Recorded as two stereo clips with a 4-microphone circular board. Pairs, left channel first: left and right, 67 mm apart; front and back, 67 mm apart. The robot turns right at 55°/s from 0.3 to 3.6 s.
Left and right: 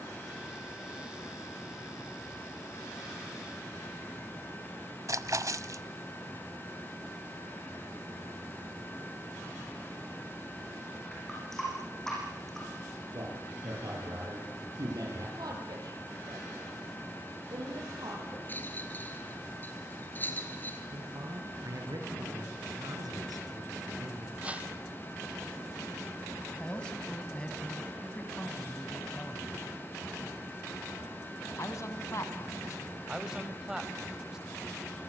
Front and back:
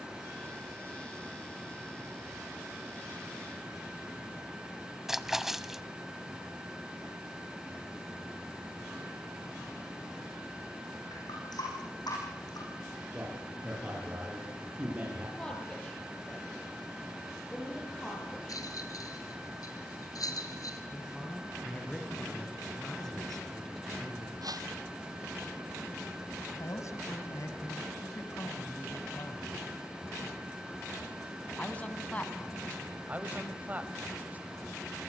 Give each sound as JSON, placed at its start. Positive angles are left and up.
{"t": 5.1, "sound": "a splash", "azimuth_deg": -95, "distance_m": 0.8}
{"t": 11.1, "sound": "a running tap", "azimuth_deg": 5, "distance_m": 9.5}
{"t": 13.1, "sound": "a man speaking", "azimuth_deg": -115, "distance_m": 7.5}
{"t": 15.3, "sound": "a woman speaking", "azimuth_deg": -75, "distance_m": 9.5}
{"t": 18.5, "sound": "a rattle", "azimuth_deg": 30, "distance_m": 3.0}
{"t": 20.9, "sound": "a man speaking", "azimuth_deg": -85, "distance_m": 5.0}
{"t": 24.4, "sound": "a whoosh", "azimuth_deg": -160, "distance_m": 1.5}
{"t": 26.6, "sound": "a man speaking", "azimuth_deg": 15, "distance_m": 2.5}
{"t": 31.6, "sound": "a man speaking", "azimuth_deg": 65, "distance_m": 2.5}
{"t": 33.1, "sound": "a man speaking", "azimuth_deg": -160, "distance_m": 1.5}